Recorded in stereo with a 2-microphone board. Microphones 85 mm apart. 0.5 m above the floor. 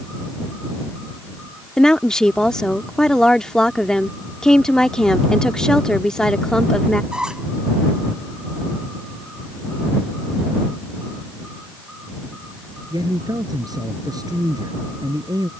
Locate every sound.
1.8 s a woman speaking: 10° left (ahead or behind)
7.1 s a squeak: 10° right (ahead or behind)
12.9 s a man speaking: 50° right (ahead or behind)